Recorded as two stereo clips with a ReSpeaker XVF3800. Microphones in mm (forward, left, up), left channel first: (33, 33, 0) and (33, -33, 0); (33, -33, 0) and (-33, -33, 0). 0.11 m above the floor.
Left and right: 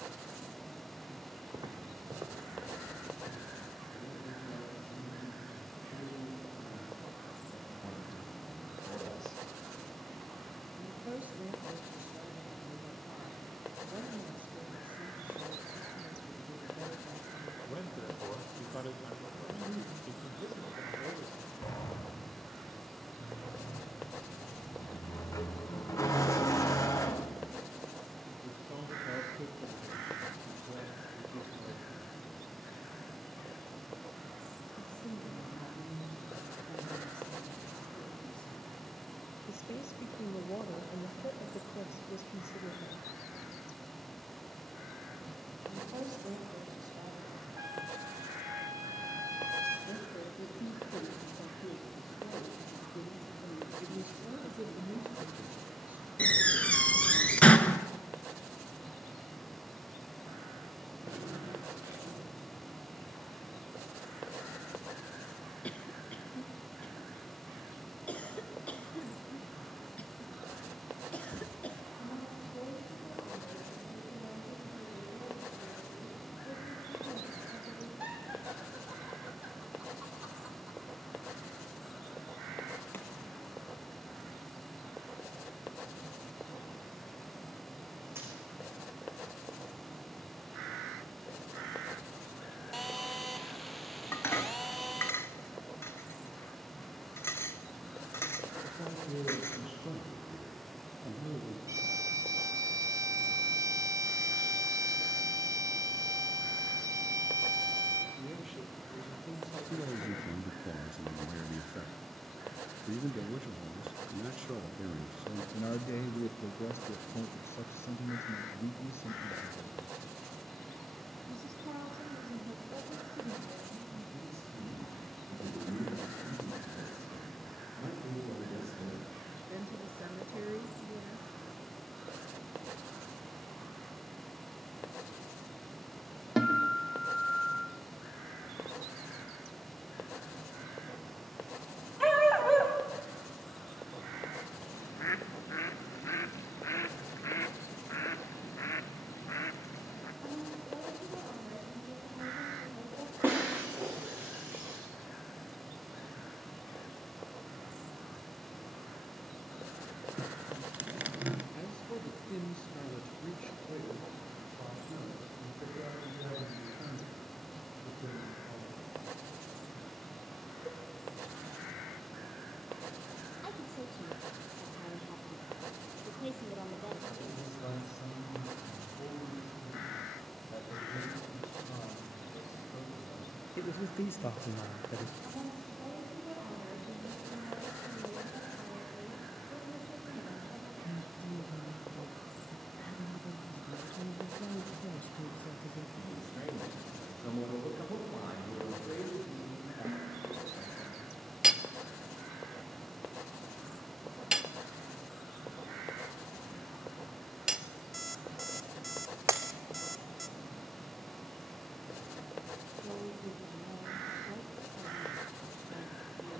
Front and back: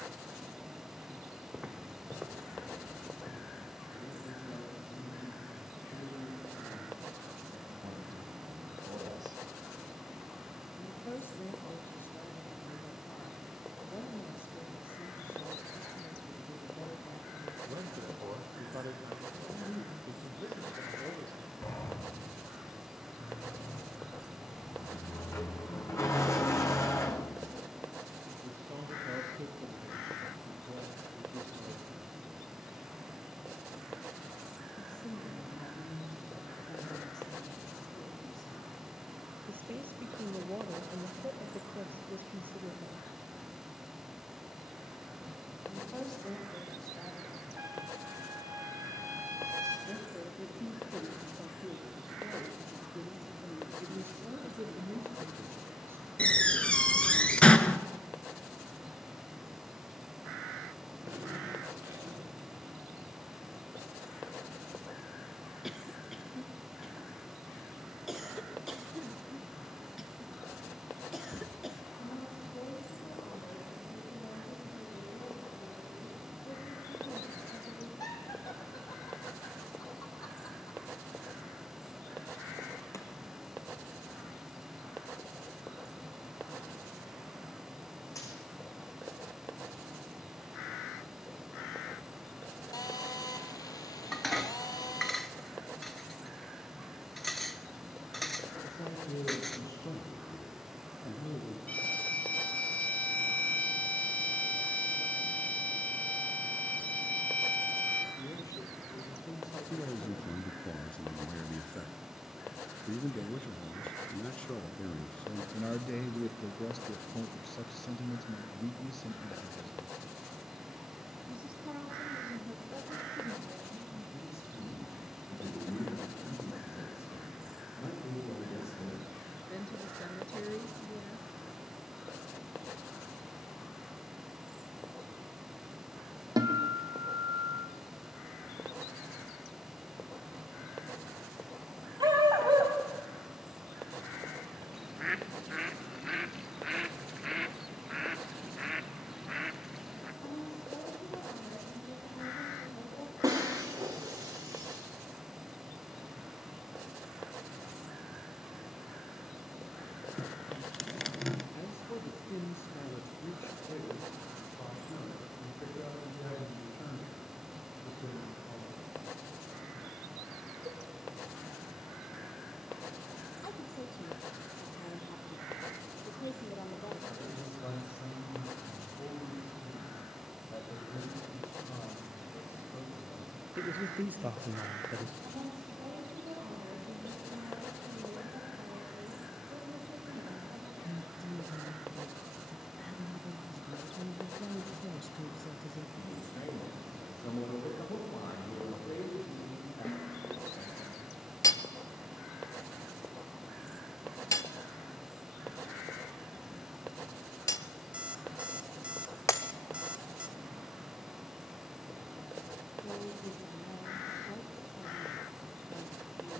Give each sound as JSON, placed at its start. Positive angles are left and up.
{"t": 1.5, "sound": "footsteps", "azimuth_deg": -100, "distance_m": 2.5}
{"t": 3.9, "sound": "a man speaking", "azimuth_deg": 35, "distance_m": 7.0}
{"t": 7.7, "sound": "a man speaking", "azimuth_deg": 180, "distance_m": 5.0}
{"t": 10.8, "sound": "a woman speaking", "azimuth_deg": -35, "distance_m": 1.6}
{"t": 17.7, "sound": "a man speaking", "azimuth_deg": -175, "distance_m": 2.5}
{"t": 19.3, "sound": "a man speaking", "azimuth_deg": -75, "distance_m": 4.5}
{"t": 21.6, "sound": "a sliding door", "azimuth_deg": 50, "distance_m": 1.8}
{"t": 28.4, "sound": "a man speaking", "azimuth_deg": -140, "distance_m": 2.5}
{"t": 34.8, "sound": "a woman speaking", "azimuth_deg": 15, "distance_m": 5.0}
{"t": 39.5, "sound": "a woman speaking", "azimuth_deg": 125, "distance_m": 2.0}
{"t": 45.6, "sound": "a woman speaking", "azimuth_deg": -85, "distance_m": 4.5}
{"t": 47.6, "sound": "a trumpet", "azimuth_deg": -130, "distance_m": 5.0}
{"t": 49.9, "sound": "a woman speaking", "azimuth_deg": 85, "distance_m": 2.5}
{"t": 53.8, "sound": "a woman speaking", "azimuth_deg": -145, "distance_m": 2.0}
{"t": 56.2, "sound": "a door slam", "azimuth_deg": 50, "distance_m": 0.9}
{"t": 61.0, "sound": "dripping", "azimuth_deg": -120, "distance_m": 6.5}
{"t": 65.6, "sound": "a cough", "azimuth_deg": 105, "distance_m": 1.1}
{"t": 72.0, "sound": "a woman speaking", "azimuth_deg": 15, "distance_m": 7.5}
{"t": 78.0, "sound": "laughter", "azimuth_deg": -20, "distance_m": 4.0}
{"t": 82.9, "sound": "chopping", "azimuth_deg": 35, "distance_m": 2.5}
{"t": 88.2, "sound": "a dropped coin", "azimuth_deg": -35, "distance_m": 3.5}
{"t": 92.7, "sound": "a phone buzzing", "azimuth_deg": 0, "distance_m": 1.4}
{"t": 94.1, "sound": "dishes clattering", "azimuth_deg": 85, "distance_m": 0.9}
{"t": 98.6, "sound": "a man speaking", "azimuth_deg": -10, "distance_m": 3.5}
{"t": 101.7, "sound": "a violin", "azimuth_deg": -65, "distance_m": 1.8}
{"t": 108.2, "sound": "a man speaking", "azimuth_deg": -5, "distance_m": 3.0}
{"t": 109.7, "sound": "a man speaking", "azimuth_deg": -35, "distance_m": 1.1}
{"t": 115.5, "sound": "a man speaking", "azimuth_deg": 85, "distance_m": 1.6}
{"t": 121.3, "sound": "a woman speaking", "azimuth_deg": -110, "distance_m": 3.0}
{"t": 124.1, "sound": "a man speaking", "azimuth_deg": -45, "distance_m": 7.0}
{"t": 129.5, "sound": "a woman speaking", "azimuth_deg": -65, "distance_m": 1.4}
{"t": 136.4, "sound": "a guitar", "azimuth_deg": -175, "distance_m": 2.5}
{"t": 142.0, "sound": "a dog barking", "azimuth_deg": 180, "distance_m": 5.0}
{"t": 144.7, "sound": "a bird", "azimuth_deg": 100, "distance_m": 0.6}
{"t": 150.2, "sound": "a woman speaking", "azimuth_deg": -25, "distance_m": 5.5}
{"t": 153.2, "sound": "breaking glass", "azimuth_deg": -145, "distance_m": 5.0}
{"t": 160.2, "sound": "dripping", "azimuth_deg": -80, "distance_m": 0.7}
{"t": 161.5, "sound": "a man speaking", "azimuth_deg": 20, "distance_m": 2.0}
{"t": 163.7, "sound": "a man speaking", "azimuth_deg": -50, "distance_m": 6.0}
{"t": 170.7, "sound": "a cowbell", "azimuth_deg": -165, "distance_m": 5.5}
{"t": 173.4, "sound": "a woman speaking", "azimuth_deg": 5, "distance_m": 2.5}
{"t": 177.1, "sound": "a man speaking", "azimuth_deg": 50, "distance_m": 5.5}
{"t": 183.6, "sound": "a man speaking", "azimuth_deg": 125, "distance_m": 1.5}
{"t": 185.2, "sound": "a woman speaking", "azimuth_deg": -150, "distance_m": 8.5}
{"t": 190.8, "sound": "a woman speaking", "azimuth_deg": 80, "distance_m": 1.3}
{"t": 196.0, "sound": "a man speaking", "azimuth_deg": 10, "distance_m": 8.0}
{"t": 199.8, "sound": "a snare drum", "azimuth_deg": -65, "distance_m": 1.9}
{"t": 201.4, "sound": "hammering", "azimuth_deg": -10, "distance_m": 0.9}
{"t": 207.9, "sound": "an alarm clock", "azimuth_deg": 175, "distance_m": 0.7}
{"t": 209.3, "sound": "breaking glass", "azimuth_deg": -45, "distance_m": 1.0}
{"t": 212.8, "sound": "a woman speaking", "azimuth_deg": -40, "distance_m": 3.0}